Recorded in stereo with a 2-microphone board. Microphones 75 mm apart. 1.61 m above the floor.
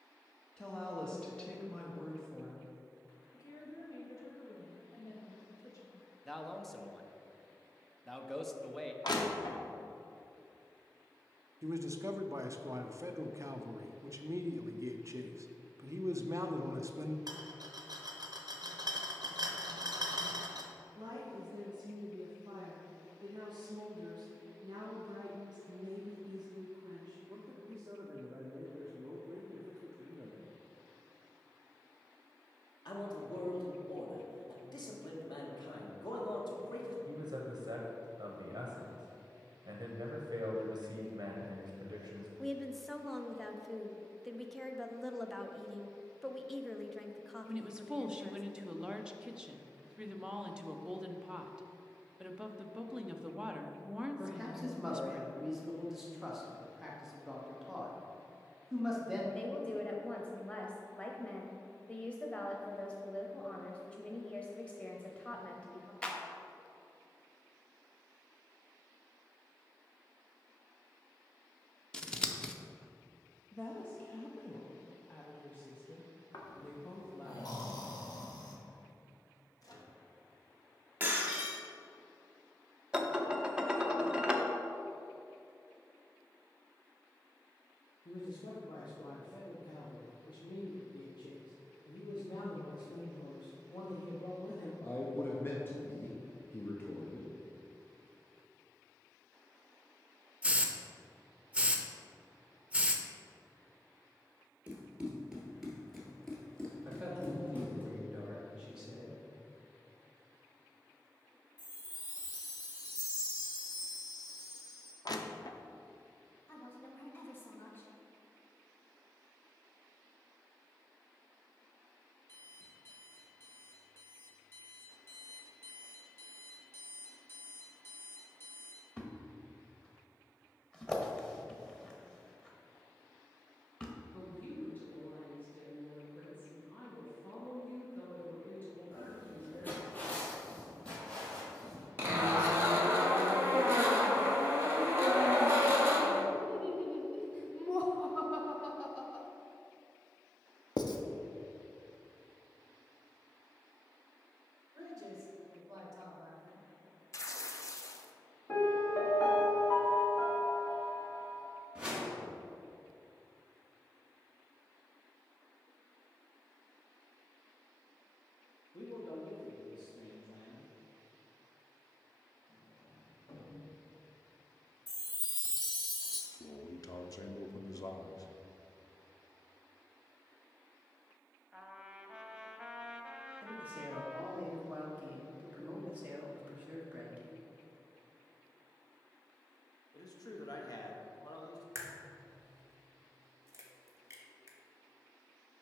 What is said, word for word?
Tell Alice to take my word for it. Fear of your neighbor to ruin, and then into the kitchen. Thou lonesome one, thou goest the way. He was discovered by a squad of federal cavalry, which immediately gave chase, but he was mounted on a splendid... Light is then seen to be a fire. It now smolders, now brightens, and may be easily quenched. What could be celebrated by the neighbors no great difference between them? I want a world of order, a disciplined mankind, going on to greater... He was of the sect of the Assassins, and had never failed to receive men and his predictions. We had been so long without food that we cared but little about eating, but we eagerly drank the coffee. When it was full, she went into a large kitchen, threw them all into a golden pot. But above the bubbling of the water, warned perhaps his mother had reasonable distrust of the practice of Doctor Todd, who must then... They will do it at once unless, like men, they use the ballot for those political honors which many years of experience have taught men to be humble. That is capital, added her sister. They both laughed. He was discovered by a squad of federal cavalry, which immediately gave chase, and he was mounted on a sling horse, one that he had brought with him. I would have meant to be, he retorted. I felt the need for you, daughter, she said. I want to know her ever so much. We will go with you to this strange land. Slowly, Tarzan opened his eyes. Bring the sale of all native wild game to promote the sale of preserved bred game. It is true that I had one of those.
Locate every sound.
0.6 s a woman speaking: 10° left (ahead or behind), 1.0 m
3.3 s a woman speaking: 50° left (ahead or behind), 1.5 m
6.2 s a man speaking: centre (ahead or behind), 0.7 m
9.0 s crushing: 70° left (ahead or behind), 0.9 m
11.6 s a man speaking: 45° right (ahead or behind), 0.5 m
17.3 s a rattle: 65° right (ahead or behind), 0.8 m
20.9 s a woman speaking: 75° right (ahead or behind), 1.5 m
27.3 s a man speaking: 40° right (ahead or behind), 0.7 m
32.9 s a man speaking: 75° left (ahead or behind), 1.5 m
37.1 s a man speaking: 75° right (ahead or behind), 0.9 m
42.4 s a woman speaking: centre (ahead or behind), 0.6 m
47.5 s a woman speaking: 15° right (ahead or behind), 0.6 m
54.2 s a man speaking: 5° right (ahead or behind), 0.9 m
59.3 s a woman speaking: 15° left (ahead or behind), 0.7 m
66.0 s a clap: 10° left (ahead or behind), 0.8 m
71.9 s scissors: 10° left (ahead or behind), 0.5 m
73.5 s a woman speaking: 25° left (ahead or behind), 0.7 m
76.3 s snoring: 60° left (ahead or behind), 1.1 m
79.6 s a microwave: 55° left (ahead or behind), 1.1 m
81.0 s breaking glass: 25° right (ahead or behind), 1.4 m
82.9 s dishes clattering: 15° right (ahead or behind), 0.6 m
88.0 s a man speaking: 80° left, 0.9 m
94.8 s a man speaking: 30° left (ahead or behind), 0.7 m
100.4 s a hiss: 15° right (ahead or behind), 0.6 m
104.7 s running footsteps: 20° right (ahead or behind), 1.8 m; by 107.8 s 20° left (ahead or behind), 2.5 m
106.8 s a man speaking: 10° right (ahead or behind), 2.5 m
111.6 s a chime: 65° left (ahead or behind), 1.7 m
115.0 s crushing: 60° left (ahead or behind), 0.6 m
116.5 s a woman speaking: 30° left (ahead or behind), 1.4 m
122.3 s an alarm clock: 30° left (ahead or behind), 1.0 m
129.0 s a thud: 10° left (ahead or behind), 1.0 m
134.1 s a woman speaking: 20° left (ahead or behind), 1.3 m
138.9 s footsteps: 30° left (ahead or behind), 1.8 m; by 141.9 s 5° left (ahead or behind), 3 m
142.0 s a zipper: 30° right (ahead or behind), 1.4 m
146.3 s laughter: 15° left (ahead or behind), 0.5 m
150.8 s writing: 75° left (ahead or behind), 0.5 m
154.7 s a man speaking: 50° right (ahead or behind), 2 m
157.1 s tearing paper: 45° left (ahead or behind), 0.5 m
158.5 s a piano: 45° left (ahead or behind), 1.3 m
161.8 s a whoosh: 15° right (ahead or behind), 1.5 m
168.7 s a man speaking: 80° left, 1.0 m
172.5 s a sliding door: 55° left (ahead or behind), 1.0 m
174.9 s a chime: 65° left (ahead or behind), 1.4 m
176.3 s a man speaking: 55° left (ahead or behind), 0.6 m
181.5 s a trumpet: 10° right (ahead or behind), 0.6 m
183.4 s a man speaking: 20° right (ahead or behind), 1.5 m
189.9 s a man speaking: 55° left (ahead or behind), 1.0 m
191.8 s a crack: 40° right (ahead or behind), 1.0 m